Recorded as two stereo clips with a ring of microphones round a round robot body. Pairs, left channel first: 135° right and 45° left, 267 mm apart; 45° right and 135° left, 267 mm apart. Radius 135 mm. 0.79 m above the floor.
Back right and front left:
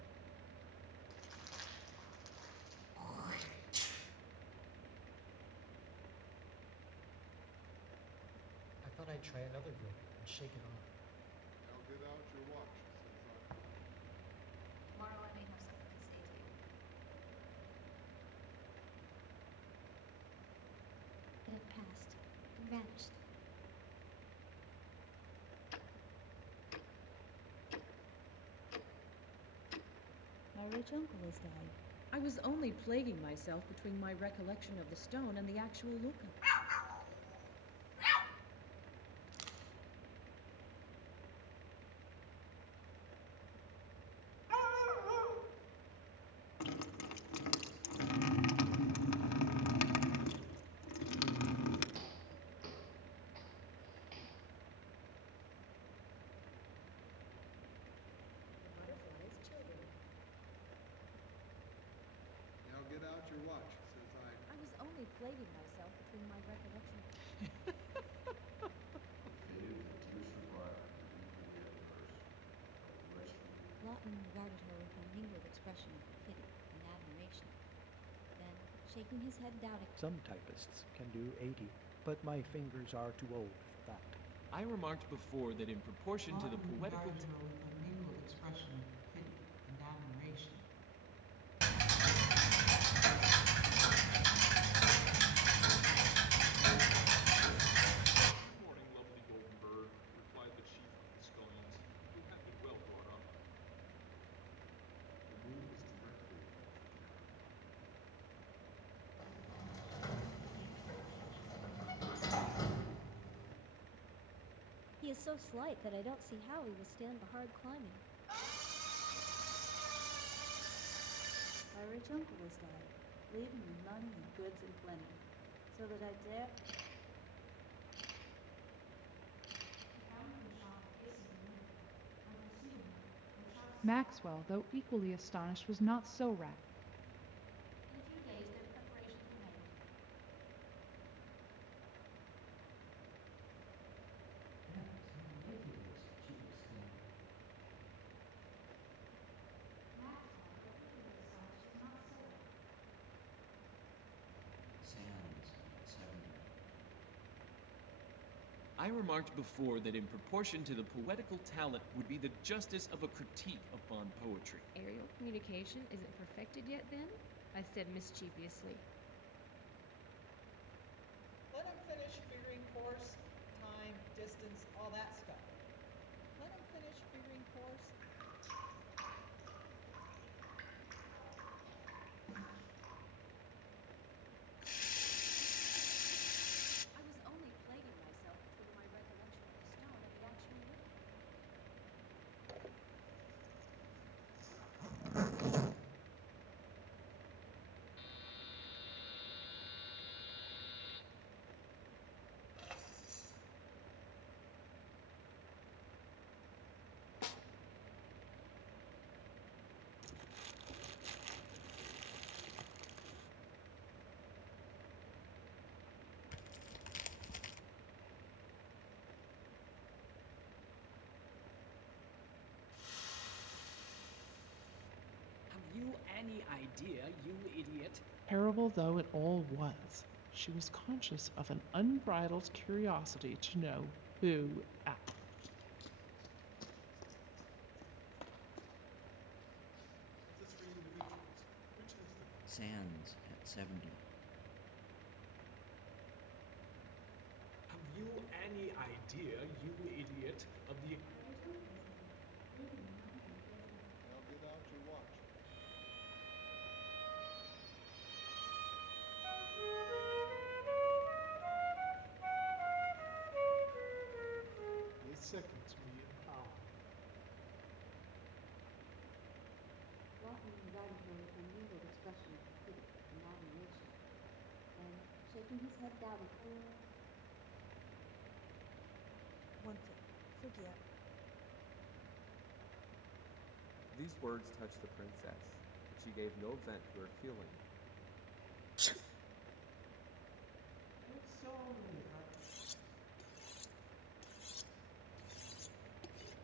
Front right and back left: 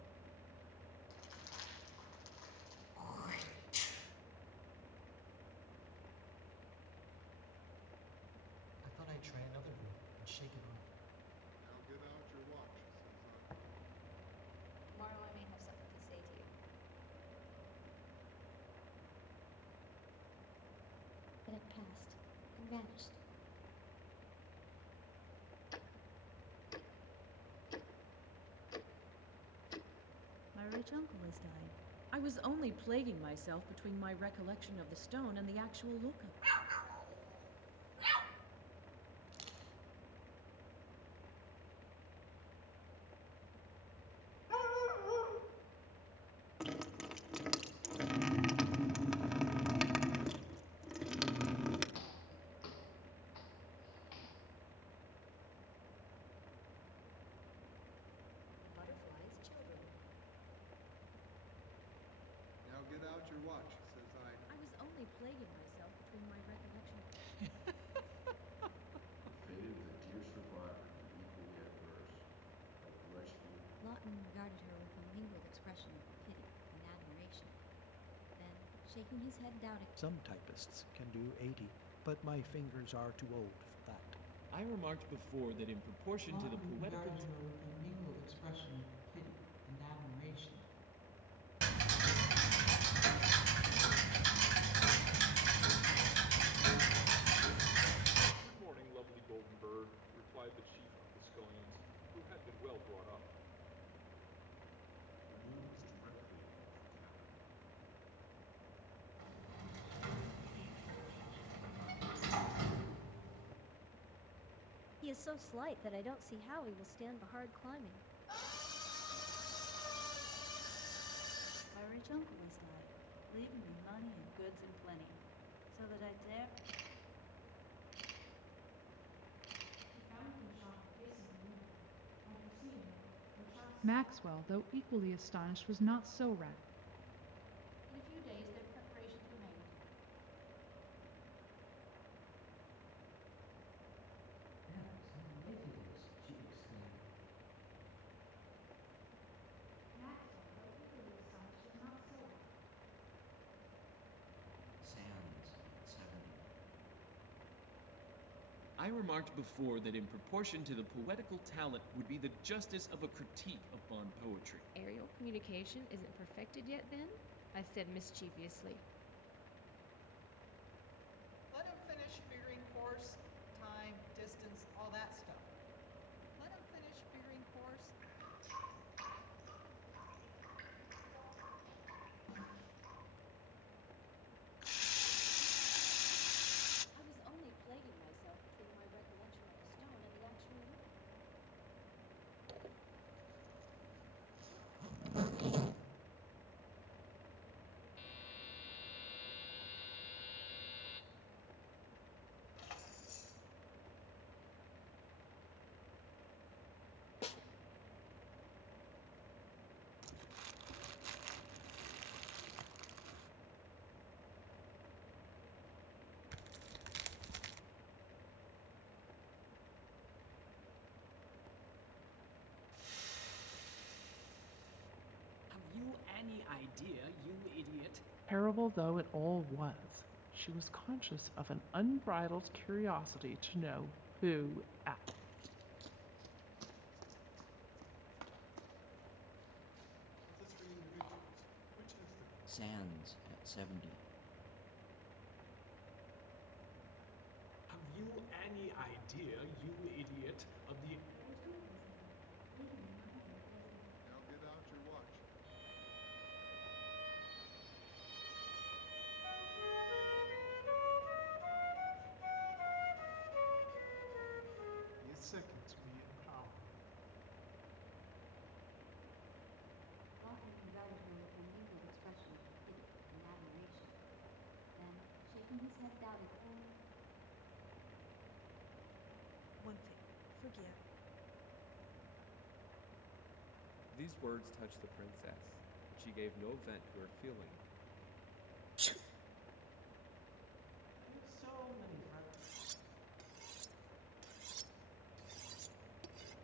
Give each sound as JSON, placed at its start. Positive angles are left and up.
{"t": 1.1, "sound": "crumpling", "azimuth_deg": -45, "distance_m": 9.0}
{"t": 3.0, "sound": "throat clearing", "azimuth_deg": -30, "distance_m": 4.5}
{"t": 8.8, "sound": "a man speaking", "azimuth_deg": 130, "distance_m": 3.0}
{"t": 11.6, "sound": "a man speaking", "azimuth_deg": 95, "distance_m": 2.0}
{"t": 13.5, "sound": "tapping", "azimuth_deg": 35, "distance_m": 2.5}
{"t": 14.9, "sound": "a woman speaking", "azimuth_deg": -110, "distance_m": 3.0}
{"t": 21.5, "sound": "a woman speaking", "azimuth_deg": 25, "distance_m": 1.6}
{"t": 25.7, "sound": "ticking", "azimuth_deg": -120, "distance_m": 1.0}
{"t": 30.6, "sound": "a woman speaking", "azimuth_deg": 160, "distance_m": 1.1}
{"t": 32.1, "sound": "a woman speaking", "azimuth_deg": 175, "distance_m": 1.0}
{"t": 36.4, "sound": "an explosion", "azimuth_deg": -155, "distance_m": 0.8}
{"t": 39.3, "sound": "crushing", "azimuth_deg": 65, "distance_m": 2.5}
{"t": 44.5, "sound": "a dog barking", "azimuth_deg": 30, "distance_m": 3.0}
{"t": 46.6, "sound": "dripping", "azimuth_deg": -135, "distance_m": 1.6}
{"t": 52.0, "sound": "footsteps", "azimuth_deg": -15, "distance_m": 5.0}
{"t": 58.6, "sound": "a woman speaking", "azimuth_deg": -80, "distance_m": 3.0}
{"t": 62.6, "sound": "a man speaking", "azimuth_deg": 180, "distance_m": 2.5}
{"t": 64.5, "sound": "a woman speaking", "azimuth_deg": -30, "distance_m": 1.2}
{"t": 67.1, "sound": "a giggle", "azimuth_deg": 135, "distance_m": 0.5}
{"t": 69.2, "sound": "a man speaking", "azimuth_deg": 45, "distance_m": 7.5}
{"t": 73.8, "sound": "a woman speaking", "azimuth_deg": -15, "distance_m": 1.2}
{"t": 80.0, "sound": "a man speaking", "azimuth_deg": -40, "distance_m": 0.7}
{"t": 84.5, "sound": "a man speaking", "azimuth_deg": 135, "distance_m": 0.8}
{"t": 86.3, "sound": "a woman speaking", "azimuth_deg": 25, "distance_m": 6.5}
{"t": 91.6, "sound": "ticking", "azimuth_deg": 90, "distance_m": 1.3}
{"t": 98.4, "sound": "a man speaking", "azimuth_deg": -145, "distance_m": 2.5}
{"t": 105.3, "sound": "a man speaking", "azimuth_deg": -60, "distance_m": 7.5}
{"t": 109.2, "sound": "a sliding door", "azimuth_deg": 150, "distance_m": 3.0}
{"t": 115.0, "sound": "a woman speaking", "azimuth_deg": 45, "distance_m": 0.6}
{"t": 118.3, "sound": "a scream", "azimuth_deg": 30, "distance_m": 5.0}
{"t": 121.7, "sound": "a woman speaking", "azimuth_deg": -30, "distance_m": 1.7}
{"t": 126.6, "sound": "a camera shutter", "azimuth_deg": 120, "distance_m": 3.5}
{"t": 129.9, "sound": "a woman speaking", "azimuth_deg": 50, "distance_m": 9.5}
{"t": 133.8, "sound": "a woman speaking", "azimuth_deg": 135, "distance_m": 0.5}
{"t": 137.9, "sound": "a woman speaking", "azimuth_deg": 45, "distance_m": 5.5}
{"t": 144.7, "sound": "a man speaking", "azimuth_deg": 5, "distance_m": 6.0}
{"t": 149.9, "sound": "a woman speaking", "azimuth_deg": 40, "distance_m": 8.5}
{"t": 154.8, "sound": "a man speaking", "azimuth_deg": 120, "distance_m": 8.0}
{"t": 158.8, "sound": "a man speaking", "azimuth_deg": 90, "distance_m": 1.0}
{"t": 164.8, "sound": "a woman speaking", "azimuth_deg": -90, "distance_m": 0.8}
{"t": 171.5, "sound": "a woman speaking", "azimuth_deg": -70, "distance_m": 3.0}
{"t": 176.4, "sound": "a woman speaking", "azimuth_deg": -70, "distance_m": 1.2}
{"t": 178.0, "sound": "a running tap", "azimuth_deg": 75, "distance_m": 9.0}
{"t": 182.3, "sound": "a snare drum", "azimuth_deg": -55, "distance_m": 8.0}
{"t": 184.6, "sound": "a running tap", "azimuth_deg": -75, "distance_m": 0.6}
{"t": 186.9, "sound": "a woman speaking", "azimuth_deg": 25, "distance_m": 2.0}
{"t": 192.5, "sound": "a zipper", "azimuth_deg": 110, "distance_m": 0.9}
{"t": 198.0, "sound": "a buzzer", "azimuth_deg": -100, "distance_m": 1.7}
{"t": 202.6, "sound": "keys jangling", "azimuth_deg": -40, "distance_m": 3.5}
{"t": 207.2, "sound": "a snare drum", "azimuth_deg": -115, "distance_m": 1.0}
{"t": 210.0, "sound": "crumpling", "azimuth_deg": 110, "distance_m": 0.7}
{"t": 216.3, "sound": "tearing paper", "azimuth_deg": 175, "distance_m": 0.7}
{"t": 222.7, "sound": "a splash", "azimuth_deg": -175, "distance_m": 2.0}
{"t": 225.5, "sound": "a man speaking", "azimuth_deg": 100, "distance_m": 1.2}
{"t": 228.3, "sound": "a woman speaking", "azimuth_deg": 60, "distance_m": 0.6}
{"t": 235.1, "sound": "running footsteps", "azimuth_deg": -160, "distance_m": 1.4}
{"t": 240.3, "sound": "a man speaking", "azimuth_deg": 0, "distance_m": 3.5}
{"t": 242.5, "sound": "a man speaking", "azimuth_deg": -105, "distance_m": 1.2}
{"t": 247.7, "sound": "a man speaking", "azimuth_deg": -10, "distance_m": 2.5}
{"t": 251.1, "sound": "a woman speaking", "azimuth_deg": 90, "distance_m": 10.0}
{"t": 254.0, "sound": "a man speaking", "azimuth_deg": -75, "distance_m": 1.3}
{"t": 255.4, "sound": "a violin", "azimuth_deg": 65, "distance_m": 8.0}
{"t": 259.2, "sound": "a flute", "azimuth_deg": -40, "distance_m": 3.0}
{"t": 265.0, "sound": "a man speaking", "azimuth_deg": 110, "distance_m": 2.5}
{"t": 270.2, "sound": "a woman speaking", "azimuth_deg": 120, "distance_m": 2.0}
{"t": 276.4, "sound": "a piano", "azimuth_deg": 145, "distance_m": 6.0}
{"t": 279.6, "sound": "a woman speaking", "azimuth_deg": -60, "distance_m": 1.2}
{"t": 283.9, "sound": "a man speaking", "azimuth_deg": -70, "distance_m": 0.9}
{"t": 288.8, "sound": "a sneeze", "azimuth_deg": 100, "distance_m": 0.8}
{"t": 291.0, "sound": "a woman speaking", "azimuth_deg": 125, "distance_m": 5.5}
{"t": 292.3, "sound": "cutlery clinking", "azimuth_deg": 155, "distance_m": 1.0}